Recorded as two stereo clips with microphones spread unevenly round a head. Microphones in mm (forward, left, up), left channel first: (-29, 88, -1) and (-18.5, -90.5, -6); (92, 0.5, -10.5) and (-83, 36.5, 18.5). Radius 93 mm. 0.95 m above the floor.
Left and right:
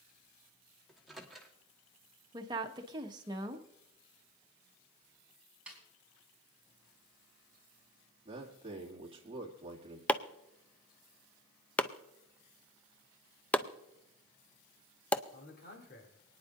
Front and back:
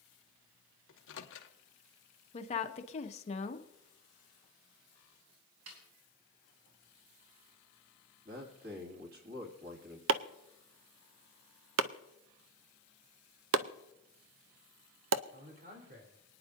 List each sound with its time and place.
0.9 s a microwave: straight ahead, 1.3 m
2.3 s a woman speaking: 30° right, 1.1 m
5.7 s a snare drum: 170° right, 4 m
8.2 s a man speaking: 150° right, 2 m
10.1 s chopping: 175° left, 0.5 m
15.3 s a man speaking: 125° left, 3.5 m